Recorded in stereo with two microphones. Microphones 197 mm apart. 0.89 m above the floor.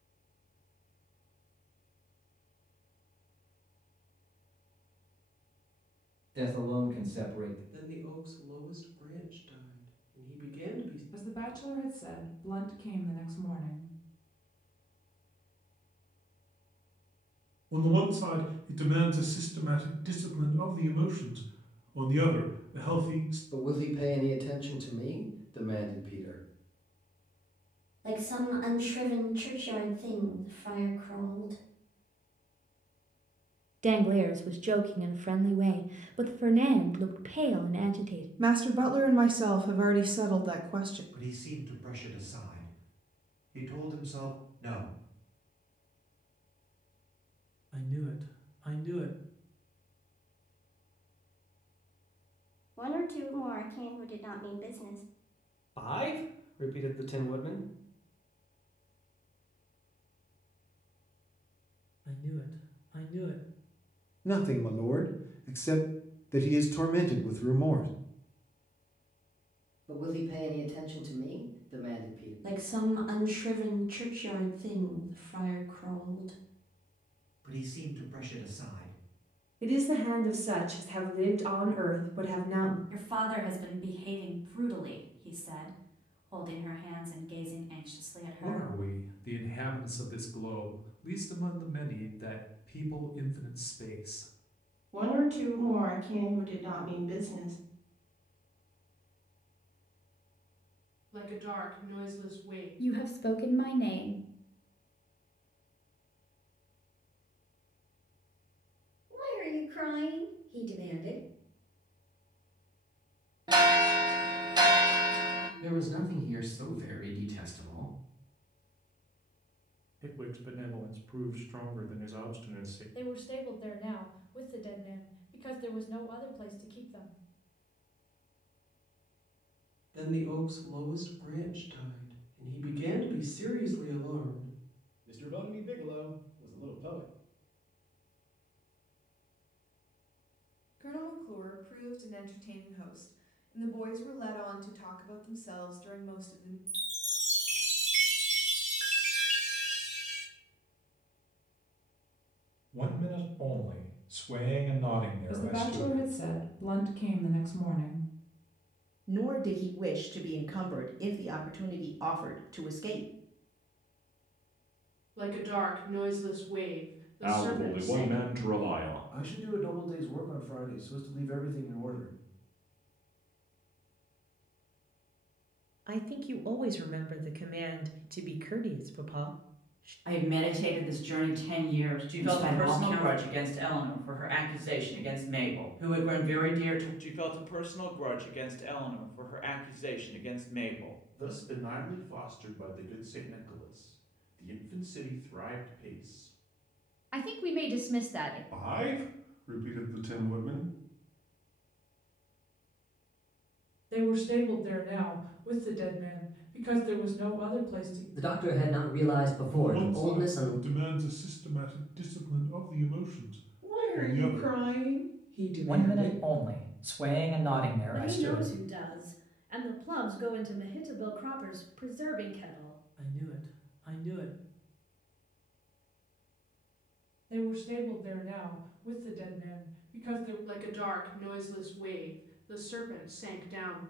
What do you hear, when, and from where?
6.3 s a man speaking: 65° right (ahead or behind), 2.5 m
7.7 s a woman speaking: 45° right (ahead or behind), 1.4 m
11.1 s a woman speaking: 20° left (ahead or behind), 1.4 m
17.7 s a man speaking: 75° right (ahead or behind), 1.1 m
23.5 s a man speaking: 25° left (ahead or behind), 0.9 m
28.0 s a woman speaking: 70° right (ahead or behind), 2.5 m
33.8 s a woman speaking: 40° right (ahead or behind), 0.5 m
38.4 s a woman speaking: 25° right (ahead or behind), 0.6 m
41.1 s a man speaking: 60° right (ahead or behind), 1.9 m
47.7 s a man speaking: centre (ahead or behind), 0.8 m
52.8 s a woman speaking: 10° left (ahead or behind), 0.8 m
55.8 s a man speaking: 30° left (ahead or behind), 0.7 m
62.0 s a man speaking: 50° left (ahead or behind), 0.5 m
64.2 s a man speaking: 10° left (ahead or behind), 0.6 m
69.9 s a man speaking: 35° right (ahead or behind), 1.8 m
72.4 s a woman speaking: 50° right (ahead or behind), 1.5 m
77.4 s a man speaking: 70° right (ahead or behind), 2 m
79.6 s a woman speaking: 35° right (ahead or behind), 1.0 m
82.9 s a woman speaking: 25° right (ahead or behind), 1.5 m
88.4 s a man speaking: 55° left (ahead or behind), 0.7 m
94.9 s a woman speaking: 35° right (ahead or behind), 1.5 m
101.1 s a woman speaking: 70° right (ahead or behind), 2 m
102.8 s a woman speaking: 60° left (ahead or behind), 0.6 m
109.1 s a woman speaking: 75° right (ahead or behind), 2 m
113.5 s a bell: 20° right (ahead or behind), 0.6 m
115.6 s a man speaking: 65° right (ahead or behind), 2.5 m
120.0 s a man speaking: 15° right (ahead or behind), 0.8 m
123.0 s a woman speaking: 25° left (ahead or behind), 0.9 m
129.9 s a woman speaking: 70° right (ahead or behind), 2.5 m
135.1 s a man speaking: 75° right (ahead or behind), 2 m
140.8 s a woman speaking: 40° left (ahead or behind), 0.9 m
146.7 s a chime: 35° right (ahead or behind), 1.0 m
152.7 s a man speaking: 45° right (ahead or behind), 1.6 m
155.3 s a woman speaking: 40° left (ahead or behind), 0.8 m
159.1 s a woman speaking: 20° right (ahead or behind), 0.6 m
165.2 s a woman speaking: 65° right (ahead or behind), 1.6 m
167.2 s a man speaking: 55° right (ahead or behind), 1.0 m
169.1 s a man speaking: 5° left (ahead or behind), 1.5 m
175.9 s a woman speaking: 50° right (ahead or behind), 0.6 m
180.1 s a woman speaking: 75° right (ahead or behind), 2.0 m
182.1 s a woman speaking: 65° right (ahead or behind), 2.0 m
187.0 s a woman speaking: 40° left (ahead or behind), 0.6 m
191.2 s a man speaking: 60° right (ahead or behind), 2 m
197.1 s a woman speaking: 10° right (ahead or behind), 0.8 m
198.5 s a man speaking: 40° right (ahead or behind), 1.3 m
203.9 s a woman speaking: 80° right, 2 m
208.2 s a man speaking: 20° left (ahead or behind), 1.2 m
209.5 s a man speaking: 35° right (ahead or behind), 0.6 m
213.6 s a woman speaking: 75° right (ahead or behind), 1.9 m
215.7 s a man speaking: 10° right (ahead or behind), 0.9 m
217.9 s a woman speaking: 40° right (ahead or behind), 0.9 m
223.0 s a man speaking: centre (ahead or behind), 0.8 m
227.3 s a woman speaking: 60° right (ahead or behind), 2.5 m
230.4 s a woman speaking: 55° right (ahead or behind), 1.7 m